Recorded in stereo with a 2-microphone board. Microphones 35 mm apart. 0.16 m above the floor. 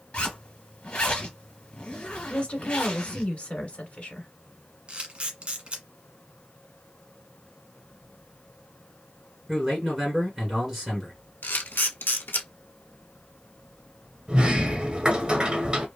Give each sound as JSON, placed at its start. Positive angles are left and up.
{"t": 0.1, "sound": "a zipper", "side_deg": 35, "distance_m": 1.6}
{"t": 2.3, "sound": "a woman speaking", "side_deg": 40, "distance_m": 1.4}
{"t": 4.9, "sound": "a camera shutter", "side_deg": -35, "distance_m": 1.2}
{"t": 9.5, "sound": "a man speaking", "side_deg": -15, "distance_m": 1.9}
{"t": 11.4, "sound": "a camera shutter", "side_deg": 75, "distance_m": 0.8}
{"t": 14.3, "sound": "a sliding door", "side_deg": -30, "distance_m": 0.8}